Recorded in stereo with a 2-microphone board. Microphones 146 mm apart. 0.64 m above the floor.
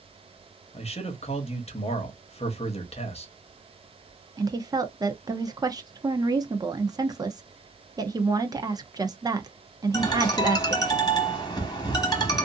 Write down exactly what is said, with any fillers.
I should have called you tomorrow for further tests. And he felt that though his questions were unreasonable and senseless, yet he wanted to ask just that, and he had to ask it.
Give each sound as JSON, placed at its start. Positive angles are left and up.
{"t": 0.7, "sound": "a man speaking", "side_deg": 45, "distance_m": 1.0}
{"t": 4.4, "sound": "a woman speaking", "side_deg": -25, "distance_m": 0.6}
{"t": 9.9, "sound": "a ringtone", "side_deg": 30, "distance_m": 1.0}